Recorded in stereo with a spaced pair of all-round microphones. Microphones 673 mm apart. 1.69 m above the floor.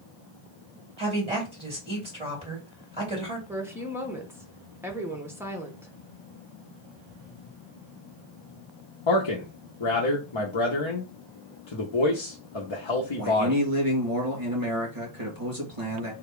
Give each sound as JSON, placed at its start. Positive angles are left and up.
{"t": 1.0, "sound": "a woman speaking", "side_deg": -10, "distance_m": 2.5}
{"t": 3.5, "sound": "a woman speaking", "side_deg": -5, "distance_m": 0.8}
{"t": 9.1, "sound": "a man speaking", "side_deg": 45, "distance_m": 0.7}
{"t": 13.2, "sound": "a man speaking", "side_deg": -50, "distance_m": 1.8}